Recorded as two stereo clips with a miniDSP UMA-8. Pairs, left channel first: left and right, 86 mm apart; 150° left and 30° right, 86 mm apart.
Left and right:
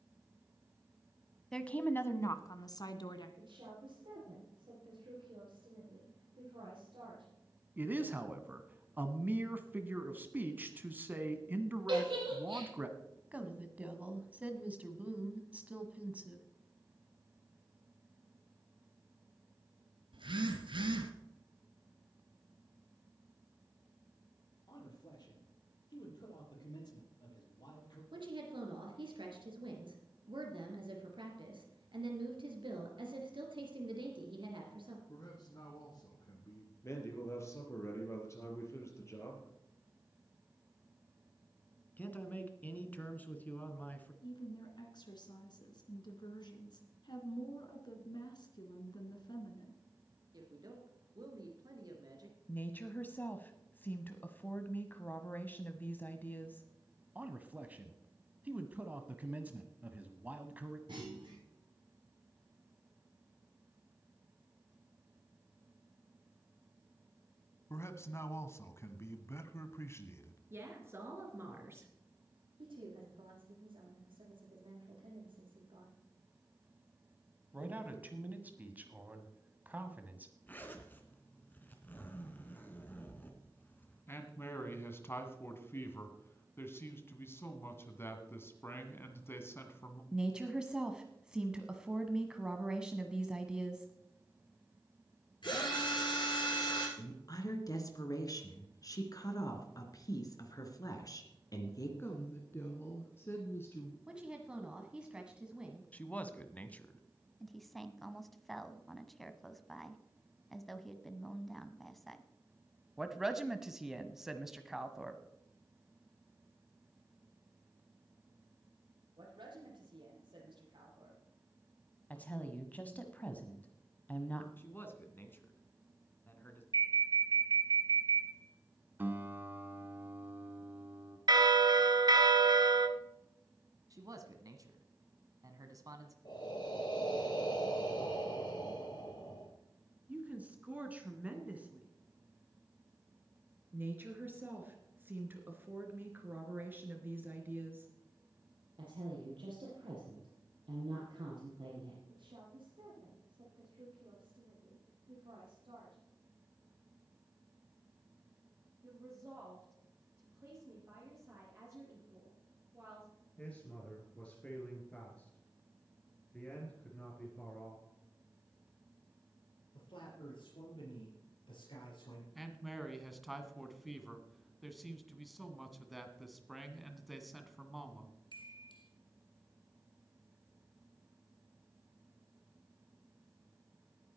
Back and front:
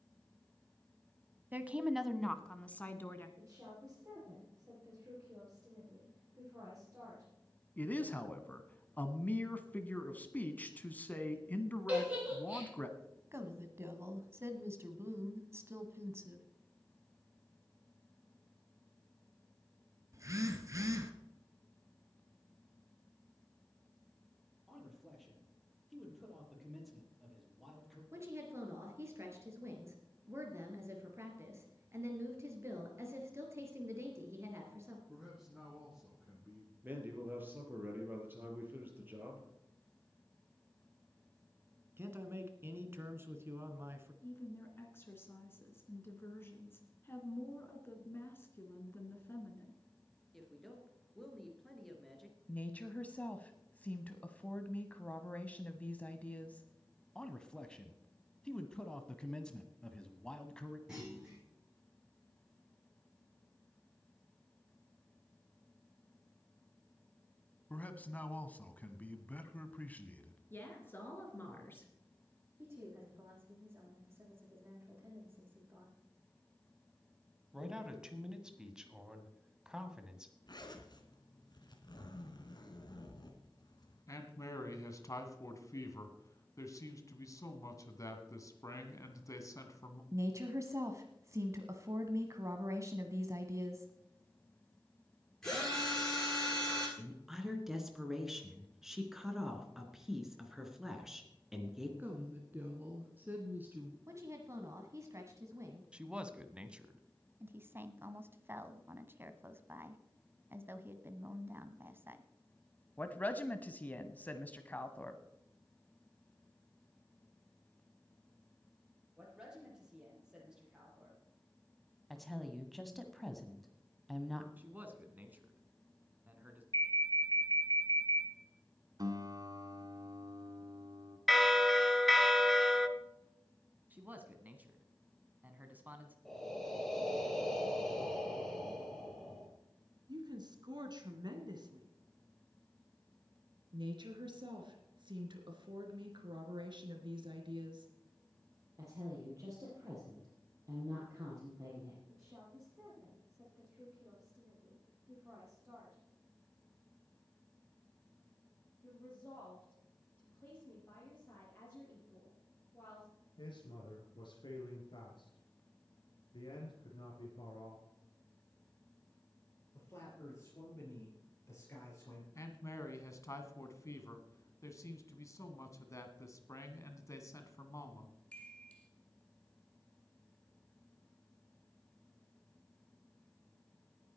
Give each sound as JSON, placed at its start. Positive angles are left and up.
{"t": 1.5, "sound": "a woman speaking", "azimuth_deg": 15, "distance_m": 1.1}
{"t": 3.4, "sound": "a woman speaking", "azimuth_deg": -95, "distance_m": 7.0}
{"t": 7.8, "sound": "a man speaking", "azimuth_deg": -145, "distance_m": 1.5}
{"t": 11.9, "sound": "a giggle", "azimuth_deg": -100, "distance_m": 6.5}
{"t": 13.3, "sound": "a woman speaking", "azimuth_deg": -35, "distance_m": 1.6}
{"t": 20.1, "sound": "a phone buzzing", "azimuth_deg": -80, "distance_m": 1.4}
{"t": 24.7, "sound": "a man speaking", "azimuth_deg": 60, "distance_m": 6.0}
{"t": 28.1, "sound": "a woman speaking", "azimuth_deg": -85, "distance_m": 3.5}
{"t": 35.1, "sound": "a man speaking", "azimuth_deg": 50, "distance_m": 7.5}
{"t": 36.8, "sound": "a man speaking", "azimuth_deg": 35, "distance_m": 4.0}
{"t": 42.0, "sound": "a man speaking", "azimuth_deg": 25, "distance_m": 1.9}
{"t": 44.2, "sound": "a woman speaking", "azimuth_deg": 95, "distance_m": 3.0}
{"t": 50.3, "sound": "a woman speaking", "azimuth_deg": -120, "distance_m": 3.0}
{"t": 52.5, "sound": "a woman speaking", "azimuth_deg": 110, "distance_m": 1.0}
{"t": 57.1, "sound": "a man speaking", "azimuth_deg": -140, "distance_m": 1.1}
{"t": 60.9, "sound": "a clunk", "azimuth_deg": -110, "distance_m": 9.0}
{"t": 67.7, "sound": "a man speaking", "azimuth_deg": 95, "distance_m": 1.3}
{"t": 70.5, "sound": "a woman speaking", "azimuth_deg": -145, "distance_m": 3.5}
{"t": 72.6, "sound": "a woman speaking", "azimuth_deg": -95, "distance_m": 9.0}
{"t": 77.5, "sound": "a man speaking", "azimuth_deg": -90, "distance_m": 1.6}
{"t": 80.5, "sound": "a zipper", "azimuth_deg": 155, "distance_m": 2.0}
{"t": 84.1, "sound": "a man speaking", "azimuth_deg": 135, "distance_m": 2.0}
{"t": 90.1, "sound": "a woman speaking", "azimuth_deg": -15, "distance_m": 1.2}
{"t": 95.4, "sound": "a drill", "azimuth_deg": 70, "distance_m": 8.5}
{"t": 97.0, "sound": "a woman speaking", "azimuth_deg": 55, "distance_m": 3.0}
{"t": 102.0, "sound": "a woman speaking", "azimuth_deg": 35, "distance_m": 1.8}
{"t": 104.1, "sound": "a woman speaking", "azimuth_deg": -15, "distance_m": 1.4}
{"t": 105.9, "sound": "a man speaking", "azimuth_deg": 35, "distance_m": 1.2}
{"t": 107.4, "sound": "a woman speaking", "azimuth_deg": 5, "distance_m": 1.2}
{"t": 113.0, "sound": "a woman speaking", "azimuth_deg": -170, "distance_m": 1.0}
{"t": 119.2, "sound": "a woman speaking", "azimuth_deg": -110, "distance_m": 6.5}
{"t": 122.1, "sound": "a woman speaking", "azimuth_deg": 65, "distance_m": 1.1}
{"t": 124.6, "sound": "a man speaking", "azimuth_deg": 35, "distance_m": 2.5}
{"t": 126.7, "sound": "an alarm", "azimuth_deg": 110, "distance_m": 5.5}
{"t": 129.0, "sound": "a guitar", "azimuth_deg": -30, "distance_m": 1.7}
{"t": 131.3, "sound": "a bell", "azimuth_deg": -120, "distance_m": 1.1}
{"t": 133.9, "sound": "a man speaking", "azimuth_deg": -90, "distance_m": 1.4}
{"t": 136.2, "sound": "breathing", "azimuth_deg": 65, "distance_m": 4.0}
{"t": 140.1, "sound": "a woman speaking", "azimuth_deg": -20, "distance_m": 2.5}
{"t": 143.7, "sound": "a woman speaking", "azimuth_deg": -25, "distance_m": 3.0}
{"t": 148.8, "sound": "a woman speaking", "azimuth_deg": -80, "distance_m": 5.5}
{"t": 152.1, "sound": "a woman speaking", "azimuth_deg": -105, "distance_m": 9.5}
{"t": 158.8, "sound": "a woman speaking", "azimuth_deg": -145, "distance_m": 5.0}
{"t": 163.4, "sound": "a man speaking", "azimuth_deg": 165, "distance_m": 3.0}
{"t": 169.7, "sound": "a man speaking", "azimuth_deg": 95, "distance_m": 5.0}
{"t": 172.3, "sound": "a man speaking", "azimuth_deg": 180, "distance_m": 1.9}
{"t": 178.3, "sound": "a chime", "azimuth_deg": 75, "distance_m": 2.0}